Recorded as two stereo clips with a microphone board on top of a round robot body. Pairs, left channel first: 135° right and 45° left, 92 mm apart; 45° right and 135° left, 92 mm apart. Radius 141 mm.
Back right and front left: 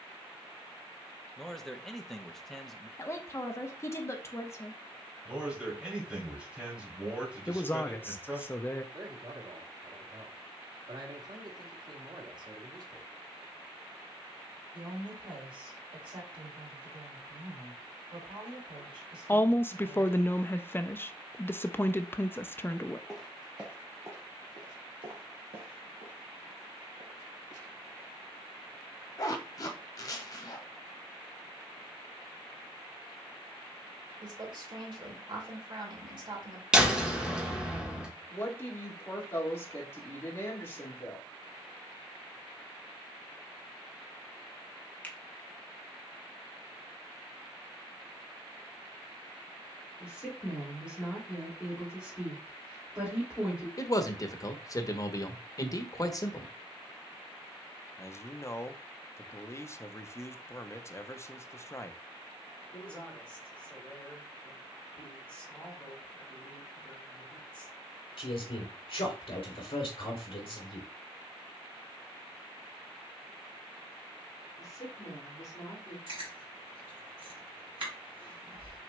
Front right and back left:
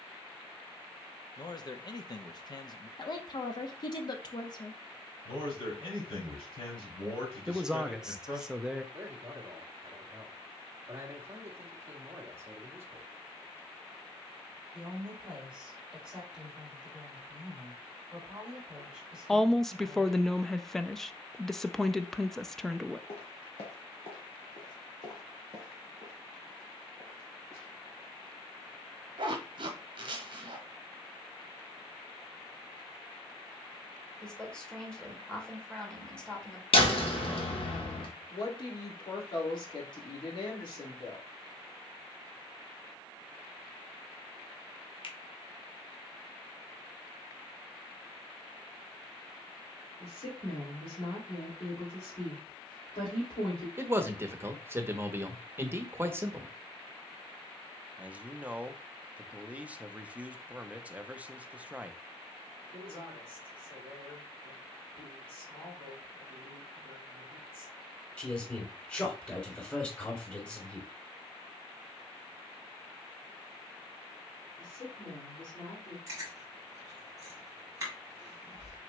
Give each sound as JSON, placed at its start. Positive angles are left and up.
{"t": 1.4, "sound": "a man speaking", "azimuth_deg": -50, "distance_m": 0.9}
{"t": 3.0, "sound": "a woman speaking", "azimuth_deg": -80, "distance_m": 1.0}
{"t": 5.2, "sound": "a man speaking", "azimuth_deg": -35, "distance_m": 3.0}
{"t": 7.5, "sound": "a man speaking", "azimuth_deg": -150, "distance_m": 0.6}
{"t": 8.9, "sound": "a man speaking", "azimuth_deg": 75, "distance_m": 1.6}
{"t": 14.7, "sound": "a woman speaking", "azimuth_deg": 50, "distance_m": 3.0}
{"t": 19.3, "sound": "a woman speaking", "azimuth_deg": -125, "distance_m": 0.5}
{"t": 23.1, "sound": "footsteps", "azimuth_deg": -50, "distance_m": 1.3}
{"t": 29.2, "sound": "a zipper", "azimuth_deg": 175, "distance_m": 0.8}
{"t": 34.2, "sound": "a woman speaking", "azimuth_deg": 35, "distance_m": 2.0}
{"t": 36.7, "sound": "a door slam", "azimuth_deg": -35, "distance_m": 1.4}
{"t": 38.3, "sound": "a woman speaking", "azimuth_deg": -75, "distance_m": 1.9}
{"t": 45.0, "sound": "a finger snap", "azimuth_deg": -65, "distance_m": 1.1}
{"t": 50.0, "sound": "a woman speaking", "azimuth_deg": -40, "distance_m": 2.5}
{"t": 53.8, "sound": "a man speaking", "azimuth_deg": -170, "distance_m": 0.9}
{"t": 58.0, "sound": "a man speaking", "azimuth_deg": -160, "distance_m": 0.7}
{"t": 62.7, "sound": "a man speaking", "azimuth_deg": -60, "distance_m": 3.5}
{"t": 68.2, "sound": "a man speaking", "azimuth_deg": -120, "distance_m": 3.0}
{"t": 74.6, "sound": "a woman speaking", "azimuth_deg": -80, "distance_m": 2.0}
{"t": 76.1, "sound": "chewing", "azimuth_deg": 80, "distance_m": 1.9}